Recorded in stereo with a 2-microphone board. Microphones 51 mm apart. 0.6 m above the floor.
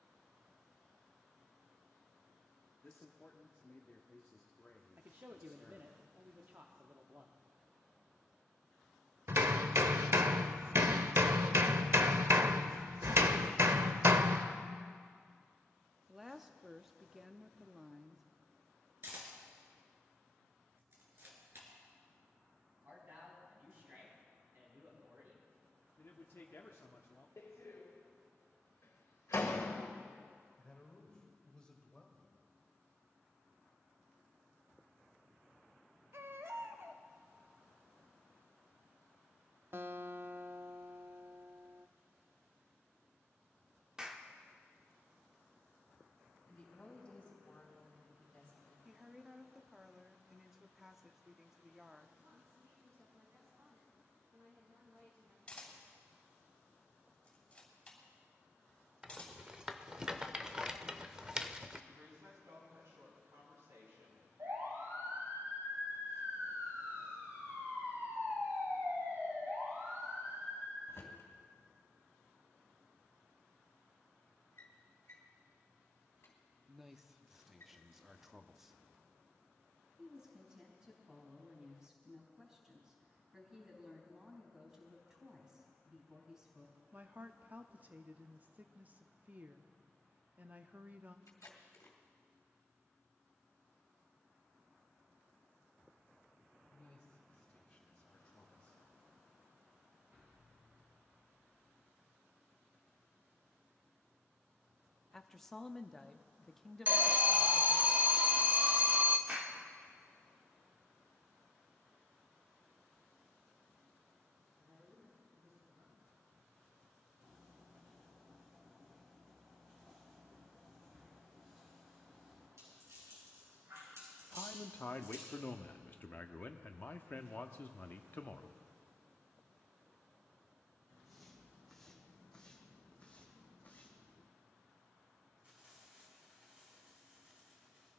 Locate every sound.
2.8 s a man speaking: 30° left (ahead or behind), 0.9 m
5.0 s a man speaking: 45° right (ahead or behind), 0.8 m
9.3 s hammering: 60° right (ahead or behind), 0.6 m
16.1 s a woman speaking: 10° right (ahead or behind), 0.6 m
19.0 s a camera shutter: 50° right (ahead or behind), 3 m
22.9 s a man speaking: 40° right (ahead or behind), 5 m
26.0 s a man speaking: 50° left (ahead or behind), 0.9 m
27.4 s a door slam: 80° left, 1.6 m
30.6 s a man speaking: 20° left (ahead or behind), 2.5 m
36.1 s a baby crying: 65° right (ahead or behind), 0.9 m
39.7 s a guitar: 50° right (ahead or behind), 0.5 m
44.0 s a clap: 15° right (ahead or behind), 1.0 m
46.5 s a woman speaking: 25° left (ahead or behind), 4 m
48.9 s a woman speaking: 10° right (ahead or behind), 0.9 m
52.2 s a woman speaking: 85° right, 6 m
55.5 s a camera shutter: 20° left (ahead or behind), 3 m
59.0 s a rattle: 15° right (ahead or behind), 0.7 m
61.9 s a woman speaking: 75° right (ahead or behind), 5.5 m
64.4 s a siren: 75° right (ahead or behind), 4.5 m
70.9 s a drawer: 65° left (ahead or behind), 1.9 m
76.7 s a man speaking: 10° right (ahead or behind), 0.7 m
80.0 s a woman speaking: 10° right (ahead or behind), 4 m
86.9 s a woman speaking: 35° right (ahead or behind), 0.7 m
91.3 s tape being pulled: 80° left, 2 m
96.7 s a man speaking: 20° left (ahead or behind), 2.0 m
100.1 s an explosion: 40° right (ahead or behind), 7 m
105.1 s a woman speaking: 5° left (ahead or behind), 0.5 m
106.9 s an alarm: 35° right (ahead or behind), 0.6 m
109.3 s a clap: 30° right (ahead or behind), 1.4 m
114.6 s a man speaking: 75° right (ahead or behind), 6 m
117.2 s boiling: 20° right (ahead or behind), 7 m
122.6 s a rattle: 70° right (ahead or behind), 7 m
124.3 s a man speaking: 40° left (ahead or behind), 0.7 m
130.9 s footsteps: 5° right (ahead or behind), 2.5 m; by 134.2 s 40° left (ahead or behind), 2.5 m
135.4 s frying: 25° right (ahead or behind), 6 m